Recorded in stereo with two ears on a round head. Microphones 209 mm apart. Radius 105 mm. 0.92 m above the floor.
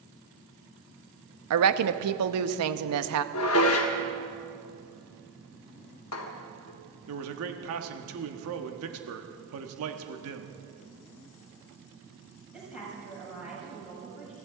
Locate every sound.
1.5 s a woman speaking: 75° right (ahead or behind), 0.9 m
3.3 s dishes clattering: 60° left (ahead or behind), 1.2 m
7.1 s a man speaking: 70° right (ahead or behind), 1.5 m
12.5 s a woman speaking: 5° right (ahead or behind), 6.5 m